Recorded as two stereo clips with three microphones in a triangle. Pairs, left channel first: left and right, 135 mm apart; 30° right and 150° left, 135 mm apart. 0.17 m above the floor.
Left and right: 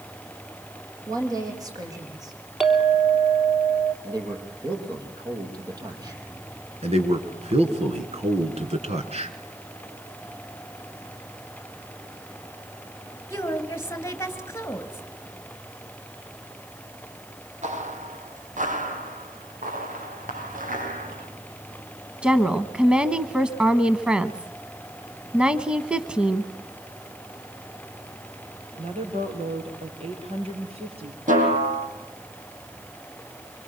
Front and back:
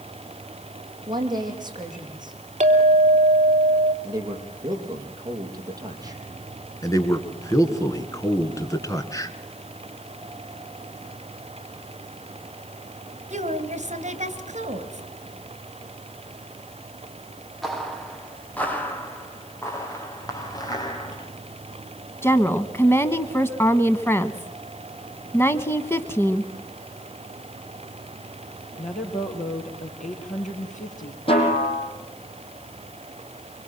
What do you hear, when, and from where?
1.1 s a woman speaking: 150° right, 6.5 m
2.6 s a clink: 175° right, 3 m
4.0 s a man speaking: 150° right, 5 m
6.8 s a man speaking: 90° right, 2.5 m
13.3 s a woman speaking: 155° left, 2 m
17.6 s footsteps: 120° right, 4 m; by 21.3 s 90° right, 6 m
22.2 s a woman speaking: 25° right, 1.0 m
28.8 s a woman speaking: 50° right, 5 m
31.3 s a snare drum: 75° right, 5.5 m